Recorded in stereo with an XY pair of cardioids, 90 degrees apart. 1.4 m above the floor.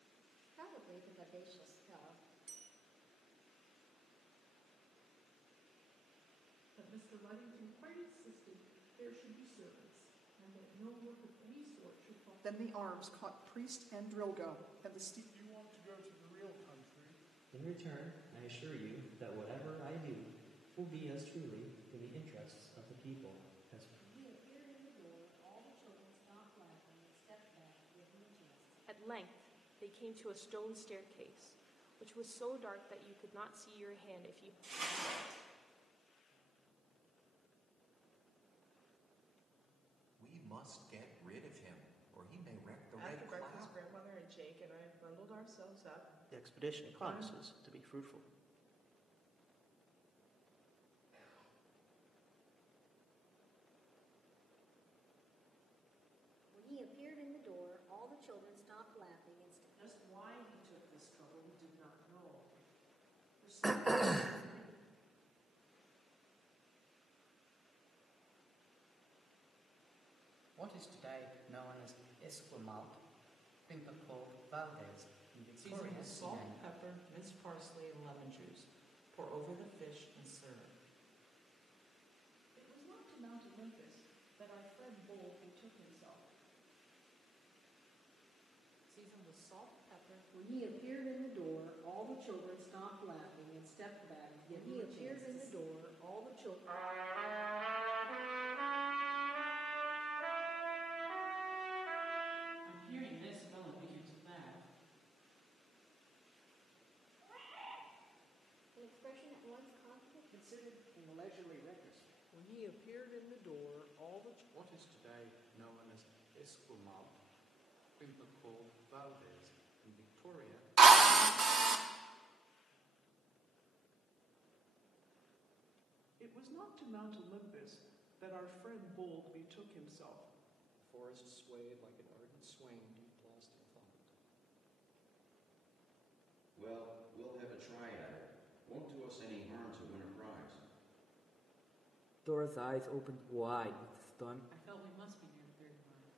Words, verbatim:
Probably the babaceous skull. But Mister Luddington quite insisted there should be servants, and that no work of any sort should fall. Then the arms caught priest and Drilgo, and the steep. You want to go to the real country? In return, I assure you that whatever I do will be as truly in the interests of the people as. He appeared in the door, all the children stopped laughing and stepped back with interest. At length, they came to a stone staircase, which was so dark that you could not see your hand if you. We must get rid of him, or he may wreck the Red Cloud. After breakfast, grandmother and Jake and I bundled ourselves up. The expedition promises to be fruitful. When he appeared in the door, all the children stopped laughing and st- Just why he took this trouble, we did not know. What is today known as Esquimalt, Pimpernel Valdez, in Victoria. Season with salt, pepper, minced parsley, and lemon juice. Pour over the fish and serve. It was not to Mount Olympus that our friend boldly took himself. Seasoned with salt, pepper. When he appeared in the door, all the children stopped laughing and stepped back. When he appeared in the door, all the children. On hearing this, Bella began to laugh. An expression at once confident, considered in leisurely retrospect. When he appeared in the door, all the. Ch- what is today known as Esquimalt, Pimpernel Valdez, in Victoria. It was not to Mount Olympus that our friend bold betook himself. The forest swayed like an ardent swain deep lost in thought. Well, we'll have a try at it. Won't do us any harm to win a prize. Dora's eyes opened wide with stun. I felt we must be near the third mile.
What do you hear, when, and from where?
0.6 s a woman speaking: 65° right, 1.7 m
2.5 s a bell: 65° right, 3.5 m
6.8 s a woman speaking: 60° right, 1.8 m
12.4 s a woman speaking: 65° right, 0.8 m
15.3 s a man speaking: 60° right, 1.7 m
17.5 s a man speaking: 60° right, 3.5 m
24.0 s a woman speaking: 60° right, 5 m
28.9 s a woman speaking: 20° right, 0.7 m
34.6 s crumpling: 65° right, 4 m
40.2 s a man speaking: 65° right, 1.7 m
43.0 s a woman speaking: 60° right, 1.5 m
46.3 s a man speaking: 40° right, 0.8 m
51.1 s whispering: 60° right, 1.6 m
56.5 s a woman speaking: 55° right, 1.1 m
59.8 s a woman speaking: 60° right, 3 m
63.6 s throat clearing: 25° right, 0.8 m
70.6 s a man speaking: 55° right, 1.7 m
75.6 s a woman speaking: 65° right, 1.8 m
82.6 s a woman speaking: 65° right, 1.9 m
88.9 s a woman speaking: 50° right, 1.0 m
90.3 s a woman speaking: 65° right, 1.3 m
94.5 s a woman speaking: 40° right, 0.9 m
96.7 s a trumpet: 55° right, 1.7 m
102.7 s a woman speaking: 65° right, 3.5 m
107.2 s a bird: 40° right, 1.6 m
108.8 s a woman speaking: 50° right, 1.2 m
110.3 s a man speaking: 50° right, 0.9 m
112.3 s a woman speaking: 55° left, 0.6 m
114.5 s a man speaking: 65° right, 1.5 m
120.8 s a drill: 65° right, 0.9 m
126.2 s a woman speaking: 65° right, 1.5 m
130.8 s a man speaking: 55° right, 1.3 m
136.6 s a man speaking: 65° right, 5 m
142.3 s a man speaking: 5° right, 0.6 m
144.5 s a woman speaking: 70° right, 1.3 m